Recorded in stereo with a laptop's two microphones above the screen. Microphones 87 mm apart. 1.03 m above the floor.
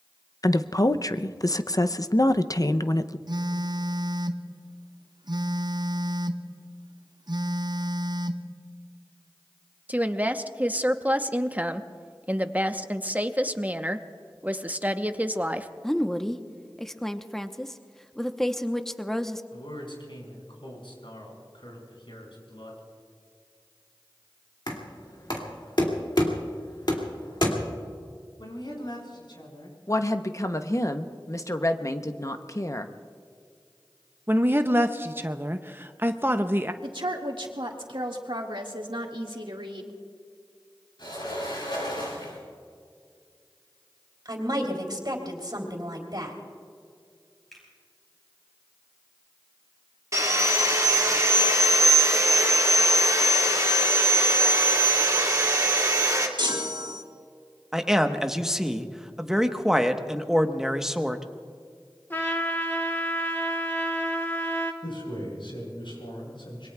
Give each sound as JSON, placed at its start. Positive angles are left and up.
{"t": 0.4, "sound": "a woman speaking", "side_deg": 45, "distance_m": 0.6}
{"t": 3.3, "sound": "a phone buzzing", "side_deg": -55, "distance_m": 0.6}
{"t": 9.9, "sound": "a woman speaking", "side_deg": -15, "distance_m": 0.8}
{"t": 15.8, "sound": "a woman speaking", "side_deg": 5, "distance_m": 0.8}
{"t": 19.5, "sound": "a man speaking", "side_deg": 80, "distance_m": 6.0}
{"t": 24.7, "sound": "knocking", "side_deg": 60, "distance_m": 2.5}
{"t": 28.4, "sound": "a woman speaking", "side_deg": 60, "distance_m": 5.5}
{"t": 29.9, "sound": "a woman speaking", "side_deg": 40, "distance_m": 0.7}
{"t": 34.3, "sound": "a woman speaking", "side_deg": -25, "distance_m": 0.6}
{"t": 36.8, "sound": "a woman speaking", "side_deg": -70, "distance_m": 1.9}
{"t": 41.0, "sound": "a sliding door", "side_deg": 65, "distance_m": 8.5}
{"t": 44.2, "sound": "a woman speaking", "side_deg": -55, "distance_m": 3.5}
{"t": 47.5, "sound": "a finger snap", "side_deg": 0, "distance_m": 5.5}
{"t": 50.1, "sound": "sawing", "side_deg": -35, "distance_m": 2.5}
{"t": 56.4, "sound": "a chime", "side_deg": -65, "distance_m": 2.5}
{"t": 57.7, "sound": "a man speaking", "side_deg": -5, "distance_m": 1.2}
{"t": 62.1, "sound": "a trumpet", "side_deg": 25, "distance_m": 1.2}
{"t": 64.8, "sound": "a man speaking", "side_deg": 75, "distance_m": 8.5}